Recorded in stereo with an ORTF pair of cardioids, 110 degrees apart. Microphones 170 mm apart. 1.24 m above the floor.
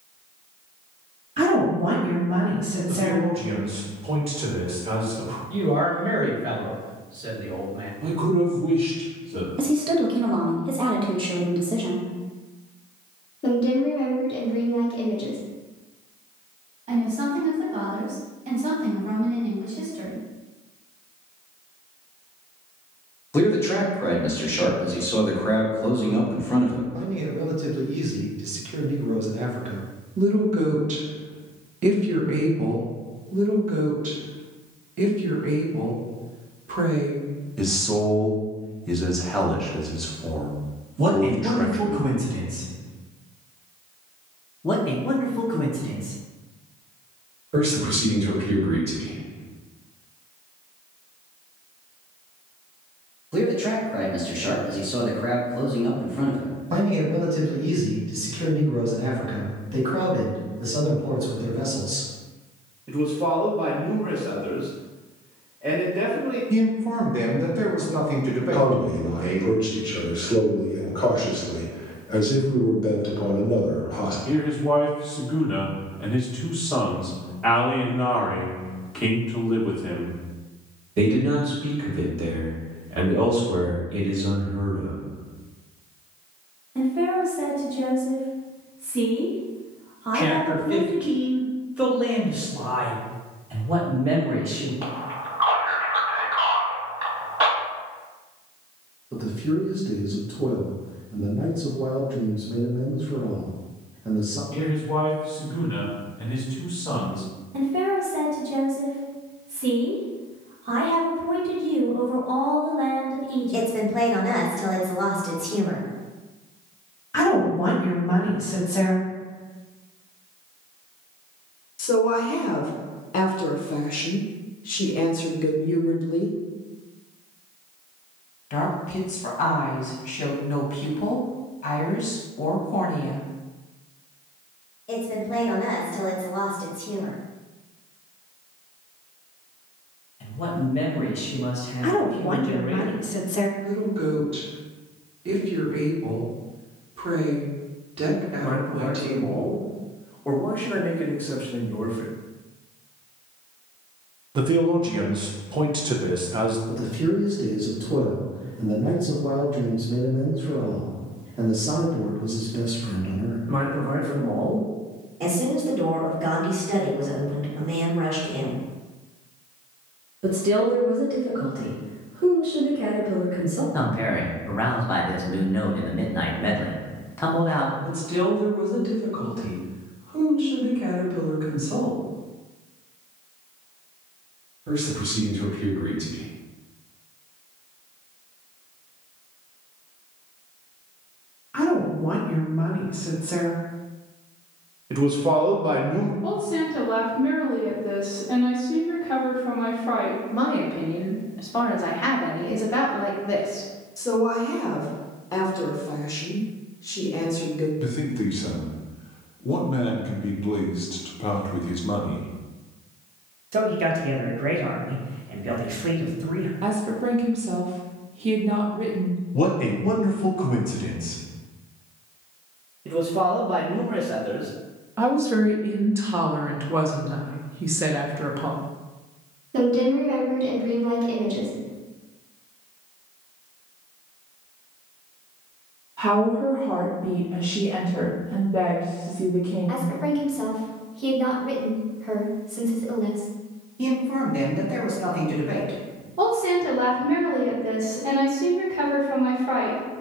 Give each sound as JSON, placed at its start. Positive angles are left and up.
{"t": 1.4, "sound": "a woman speaking", "azimuth_deg": -40, "distance_m": 1.5}
{"t": 2.9, "sound": "a man speaking", "azimuth_deg": -35, "distance_m": 1.3}
{"t": 5.5, "sound": "a man speaking", "azimuth_deg": -50, "distance_m": 1.3}
{"t": 8.0, "sound": "a man speaking", "azimuth_deg": -35, "distance_m": 1.1}
{"t": 9.6, "sound": "a woman speaking", "azimuth_deg": -30, "distance_m": 0.8}
{"t": 13.4, "sound": "a woman speaking", "azimuth_deg": 30, "distance_m": 0.6}
{"t": 16.9, "sound": "a woman speaking", "azimuth_deg": -40, "distance_m": 1.5}
{"t": 23.3, "sound": "a man speaking", "azimuth_deg": 15, "distance_m": 0.8}
{"t": 26.9, "sound": "a man speaking", "azimuth_deg": -45, "distance_m": 0.7}
{"t": 30.2, "sound": "a woman speaking", "azimuth_deg": -45, "distance_m": 0.7}
{"t": 33.3, "sound": "a woman speaking", "azimuth_deg": -50, "distance_m": 1.0}
{"t": 37.6, "sound": "a man speaking", "azimuth_deg": 0, "distance_m": 0.8}
{"t": 41.0, "sound": "a man speaking", "azimuth_deg": -50, "distance_m": 1.3}
{"t": 44.6, "sound": "a man speaking", "azimuth_deg": 20, "distance_m": 0.6}
{"t": 47.5, "sound": "a man speaking", "azimuth_deg": -40, "distance_m": 1.4}
{"t": 53.3, "sound": "a man speaking", "azimuth_deg": -10, "distance_m": 0.7}
{"t": 56.7, "sound": "a man speaking", "azimuth_deg": -40, "distance_m": 1.6}
{"t": 62.9, "sound": "a man speaking", "azimuth_deg": -15, "distance_m": 0.8}
{"t": 66.5, "sound": "a man speaking", "azimuth_deg": -15, "distance_m": 0.6}
{"t": 68.5, "sound": "a man speaking", "azimuth_deg": 25, "distance_m": 1.2}
{"t": 74.2, "sound": "a man speaking", "azimuth_deg": 0, "distance_m": 0.9}
{"t": 81.0, "sound": "a man speaking", "azimuth_deg": -40, "distance_m": 1.5}
{"t": 86.8, "sound": "a woman speaking", "azimuth_deg": -15, "distance_m": 1.0}
{"t": 90.1, "sound": "a man speaking", "azimuth_deg": -10, "distance_m": 1.2}
{"t": 93.5, "sound": "a man speaking", "azimuth_deg": -40, "distance_m": 1.2}
{"t": 94.8, "sound": "a man speaking", "azimuth_deg": -40, "distance_m": 1.6}
{"t": 99.1, "sound": "a man speaking", "azimuth_deg": -10, "distance_m": 0.7}
{"t": 104.5, "sound": "a man speaking", "azimuth_deg": 25, "distance_m": 1.4}
{"t": 107.5, "sound": "a woman speaking", "azimuth_deg": -50, "distance_m": 1.0}
{"t": 113.5, "sound": "a woman speaking", "azimuth_deg": 0, "distance_m": 1.1}
{"t": 117.1, "sound": "a woman speaking", "azimuth_deg": 20, "distance_m": 1.4}
{"t": 121.8, "sound": "a woman speaking", "azimuth_deg": 60, "distance_m": 0.6}
{"t": 128.5, "sound": "a woman speaking", "azimuth_deg": 45, "distance_m": 0.9}
{"t": 134.9, "sound": "a woman speaking", "azimuth_deg": 30, "distance_m": 1.0}
{"t": 140.2, "sound": "a man speaking", "azimuth_deg": 40, "distance_m": 0.8}
{"t": 141.8, "sound": "a woman speaking", "azimuth_deg": 45, "distance_m": 0.5}
{"t": 143.6, "sound": "a woman speaking", "azimuth_deg": -35, "distance_m": 1.2}
{"t": 148.4, "sound": "a man speaking", "azimuth_deg": 10, "distance_m": 0.7}
{"t": 154.3, "sound": "a man speaking", "azimuth_deg": -30, "distance_m": 0.5}
{"t": 156.7, "sound": "a man speaking", "azimuth_deg": -25, "distance_m": 1.1}
{"t": 163.5, "sound": "a man speaking", "azimuth_deg": -40, "distance_m": 1.4}
{"t": 165.2, "sound": "a woman speaking", "azimuth_deg": -40, "distance_m": 1.2}
{"t": 170.2, "sound": "a woman speaking", "azimuth_deg": -60, "distance_m": 0.7}
{"t": 173.7, "sound": "a man speaking", "azimuth_deg": 15, "distance_m": 0.7}
{"t": 177.8, "sound": "a woman speaking", "azimuth_deg": -40, "distance_m": 1.5}
{"t": 184.7, "sound": "a man speaking", "azimuth_deg": -40, "distance_m": 1.6}
{"t": 191.5, "sound": "a woman speaking", "azimuth_deg": 10, "distance_m": 0.7}
{"t": 194.9, "sound": "a man speaking", "azimuth_deg": -25, "distance_m": 0.6}
{"t": 196.2, "sound": "a woman speaking", "azimuth_deg": 25, "distance_m": 0.6}
{"t": 200.3, "sound": "a woman speaking", "azimuth_deg": 15, "distance_m": 0.5}
{"t": 204.0, "sound": "a woman speaking", "azimuth_deg": 20, "distance_m": 0.8}
{"t": 207.8, "sound": "a man speaking", "azimuth_deg": 35, "distance_m": 0.6}
{"t": 213.5, "sound": "a man speaking", "azimuth_deg": -60, "distance_m": 0.8}
{"t": 216.6, "sound": "a woman speaking", "azimuth_deg": -40, "distance_m": 0.7}
{"t": 219.3, "sound": "a man speaking", "azimuth_deg": 55, "distance_m": 0.6}
{"t": 222.8, "sound": "a man speaking", "azimuth_deg": -40, "distance_m": 0.6}
{"t": 225.0, "sound": "a woman speaking", "azimuth_deg": -15, "distance_m": 0.5}
{"t": 229.5, "sound": "a woman speaking", "azimuth_deg": -50, "distance_m": 1.4}
{"t": 236.0, "sound": "a woman speaking", "azimuth_deg": -25, "distance_m": 0.8}
{"t": 239.7, "sound": "a woman speaking", "azimuth_deg": 0, "distance_m": 1.2}
{"t": 243.8, "sound": "a man speaking", "azimuth_deg": -10, "distance_m": 1.0}
{"t": 246.2, "sound": "a woman speaking", "azimuth_deg": -55, "distance_m": 1.0}